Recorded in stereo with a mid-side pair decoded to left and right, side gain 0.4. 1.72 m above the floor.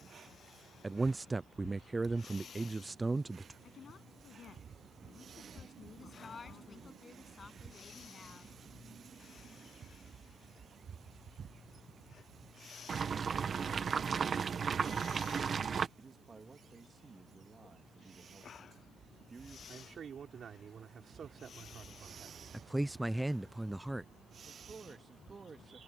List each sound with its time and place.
0.8 s a man speaking: 25° right
3.6 s a woman speaking: 55° left
6.0 s a woman speaking: 35° left
12.9 s boiling: 50° right
16.0 s a man speaking: 40° right
19.7 s a man speaking: 55° right
22.5 s a man speaking: 10° right
24.5 s a man speaking: 40° right